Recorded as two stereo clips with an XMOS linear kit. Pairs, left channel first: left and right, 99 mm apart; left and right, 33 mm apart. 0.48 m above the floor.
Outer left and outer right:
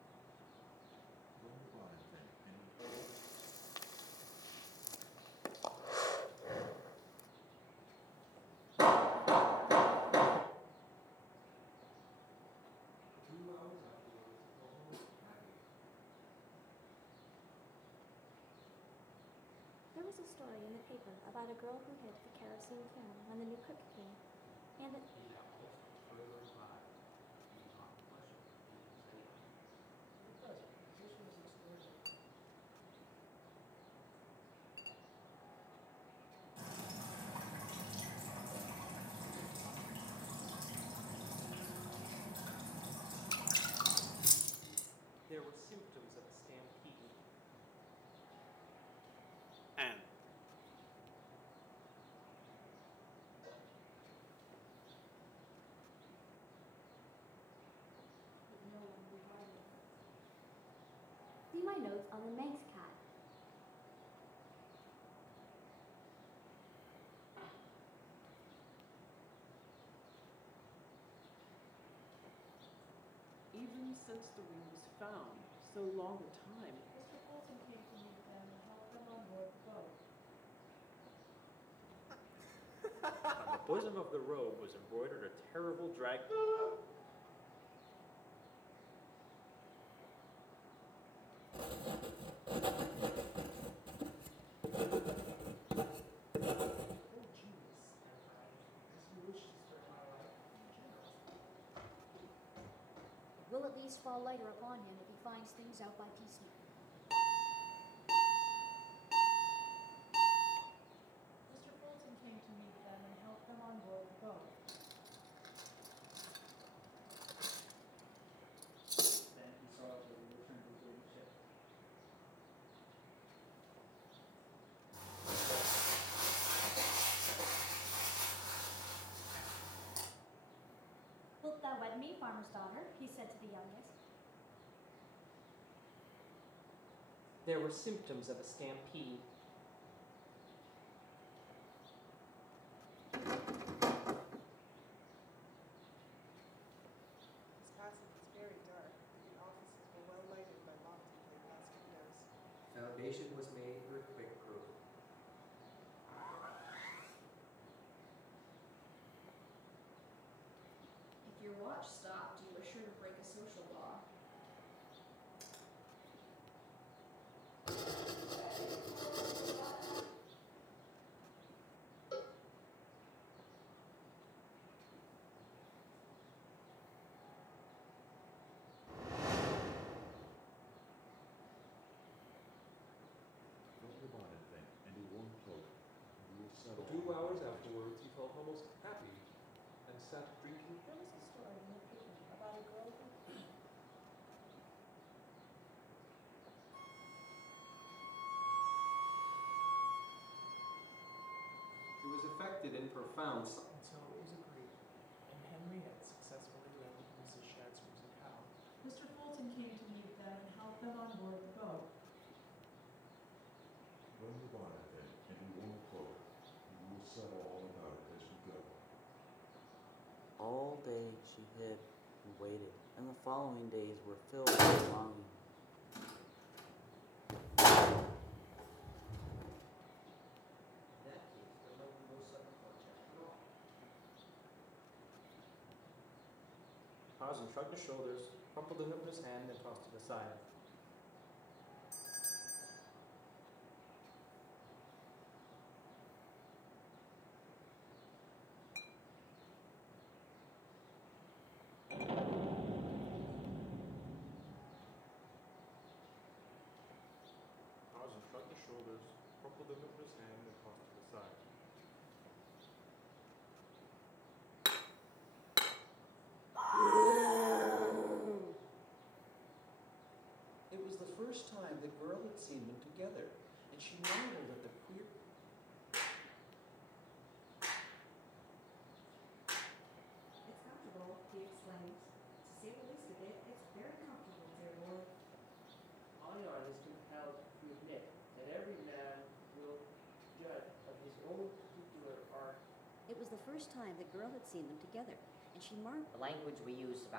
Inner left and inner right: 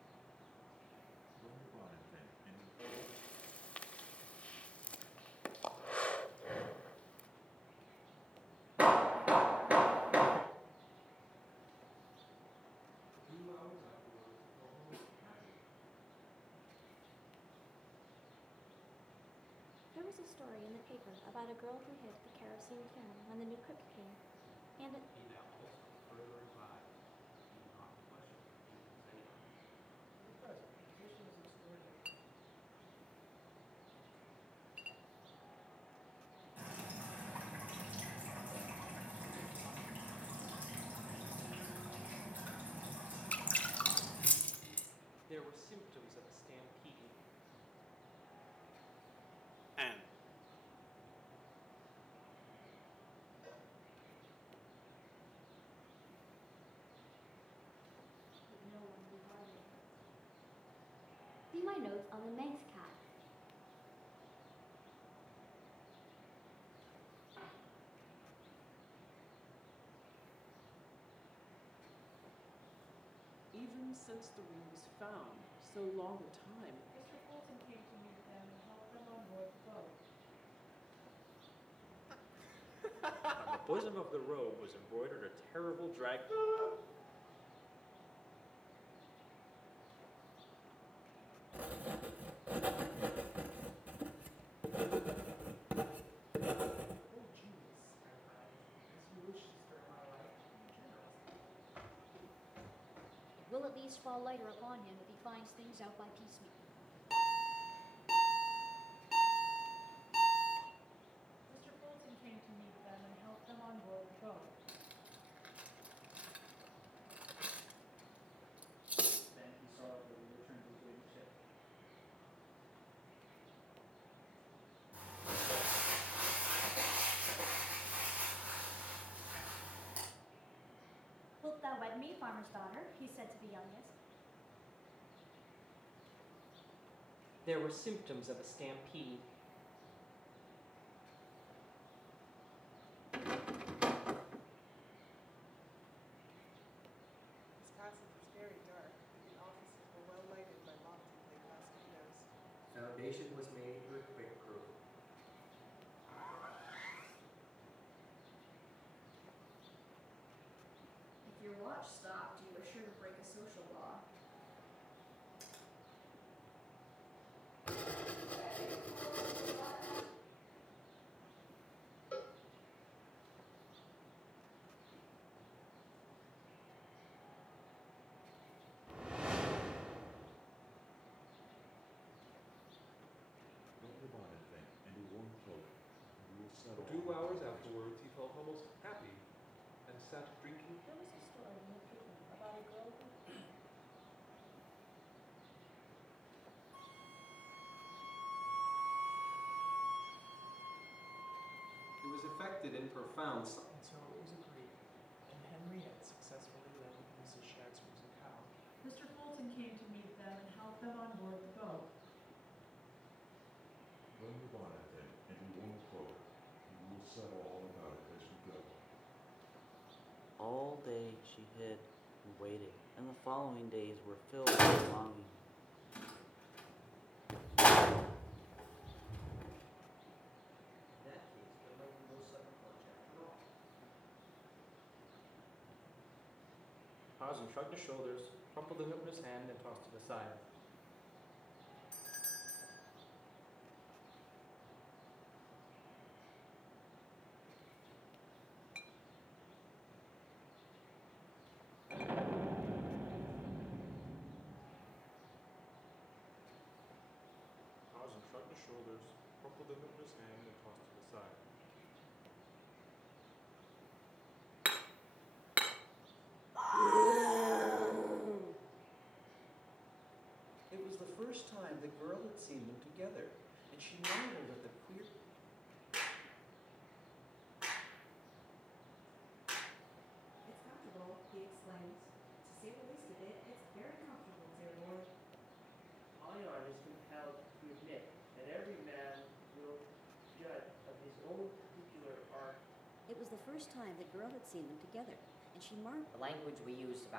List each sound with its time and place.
1.4 s a man speaking: 45° right (ahead or behind), 2.5 m; by 2.7 s 30° right (ahead or behind), 3 m
2.8 s breathing: 40° left (ahead or behind), 0.5 m
8.8 s hammering: 45° right (ahead or behind), 3 m
13.2 s a man speaking: 55° right (ahead or behind), 4 m
14.9 s a snare drum: 60° right (ahead or behind), 8.5 m
19.9 s a woman speaking: 25° right (ahead or behind), 1.0 m
25.1 s a man speaking: 40° left (ahead or behind), 4 m
30.2 s a man speaking: 55° right (ahead or behind), 3.5 m
32.0 s a clink: 35° right (ahead or behind), 0.5 m
36.6 s dripping: 60° right (ahead or behind), 3.5 m
43.3 s dripping: 45° left (ahead or behind), 1.3 m
45.3 s a man speaking: 25° right (ahead or behind), 1.3 m
49.8 s a man speaking: 10° right (ahead or behind), 0.7 m
53.4 s a cowbell: 35° right (ahead or behind), 4.5 m
58.5 s a woman speaking: 65° right (ahead or behind), 4.5 m
61.5 s a woman speaking: 25° right (ahead or behind), 1.3 m
67.4 s a dropped coin: 80° right, 8 m
73.5 s a woman speaking: 15° right (ahead or behind), 1.1 m
76.9 s a woman speaking: 35° right (ahead or behind), 7 m
81.8 s laughter: 30° right (ahead or behind), 1.0 m
83.4 s a man speaking: 20° right (ahead or behind), 1.2 m
86.3 s a shout: 5° right (ahead or behind), 8 m
91.5 s writing: 55° right (ahead or behind), 1.1 m
97.1 s a man speaking: 70° right (ahead or behind), 6 m
101.3 s running footsteps: 50° right (ahead or behind), 3.5 m; by 103.1 s 55° right (ahead or behind), 5 m
103.4 s a woman speaking: 30° right (ahead or behind), 1.4 m
106.6 s a bell: 5° right (ahead or behind), 2.5 m
111.5 s a woman speaking: 50° right (ahead or behind), 3.5 m
114.7 s cutlery clinking: 45° right (ahead or behind), 0.9 m
119.3 s a man speaking: 75° right (ahead or behind), 2.5 m
124.9 s crumpling: 50° right (ahead or behind), 5.5 m
131.4 s a woman speaking: 75° right (ahead or behind), 3 m
137.5 s a man speaking: 45° right (ahead or behind), 1.1 m
143.1 s a rattle: 35° right (ahead or behind), 0.9 m
147.6 s a woman speaking: 50° right (ahead or behind), 1.9 m
152.6 s a man speaking: 70° right (ahead or behind), 6 m
156.1 s a zipper: 25° left (ahead or behind), 2 m
161.2 s a woman speaking: 80° right, 7 m
165.4 s a finger snap: 5° left (ahead or behind), 6.5 m
167.7 s writing: 45° left (ahead or behind), 1.5 m
172.1 s a cowbell: 45° left (ahead or behind), 1.6 m
178.9 s a whoosh: 35° right (ahead or behind), 1.3 m
183.8 s a man speaking: 10° left (ahead or behind), 1.5 m
186.8 s a man speaking: 45° left (ahead or behind), 1.3 m
190.9 s a woman speaking: 40° right (ahead or behind), 3 m
193.2 s throat clearing: 55° right (ahead or behind), 8 m
196.7 s a flute: 70° right (ahead or behind), 3.5 m
202.0 s a man speaking: 20° left (ahead or behind), 4 m
203.7 s a woman speaking: 20° right (ahead or behind), 3 m
208.8 s a woman speaking: 40° left (ahead or behind), 5 m
214.1 s a man speaking: 65° right (ahead or behind), 2.5 m
220.4 s a man speaking: 40° left (ahead or behind), 0.8 m
224.5 s a door slam: 35° left (ahead or behind), 2.5 m
230.9 s a man speaking: 55° right (ahead or behind), 5 m
237.2 s a man speaking: 45° right (ahead or behind), 1.7 m
241.9 s a doorbell: 30° left (ahead or behind), 1.6 m
248.8 s a clink: 30° right (ahead or behind), 0.6 m
251.9 s an explosion: 85° right, 0.8 m
257.9 s a man speaking: 15° right (ahead or behind), 1.6 m
264.6 s hammering: 45° right (ahead or behind), 1.8 m
266.6 s a scream: 20° right (ahead or behind), 1.7 m
270.7 s a woman speaking: 55° right (ahead or behind), 2 m
274.0 s a crack: 25° right (ahead or behind), 5.5 m
280.5 s a woman speaking: 10° right (ahead or behind), 6 m
286.2 s a man speaking: 60° right (ahead or behind), 7.5 m
293.1 s a woman speaking: 5° left (ahead or behind), 0.8 m
296.1 s a man speaking: 10° right (ahead or behind), 2.5 m